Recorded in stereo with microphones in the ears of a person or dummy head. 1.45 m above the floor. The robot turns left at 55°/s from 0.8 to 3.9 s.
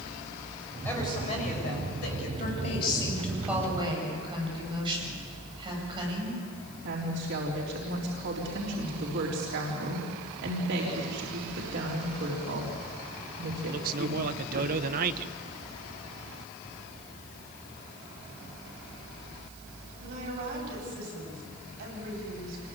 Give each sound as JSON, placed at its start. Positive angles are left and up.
{"t": 0.8, "sound": "a woman speaking", "azimuth_deg": 170, "distance_m": 7.0}
{"t": 2.4, "sound": "a woman speaking", "azimuth_deg": 55, "distance_m": 8.0}
{"t": 6.8, "sound": "a woman speaking", "side_deg": -65, "distance_m": 3.5}
{"t": 13.6, "sound": "a man speaking", "side_deg": -55, "distance_m": 1.1}
{"t": 20.0, "sound": "a woman speaking", "side_deg": -55, "distance_m": 8.5}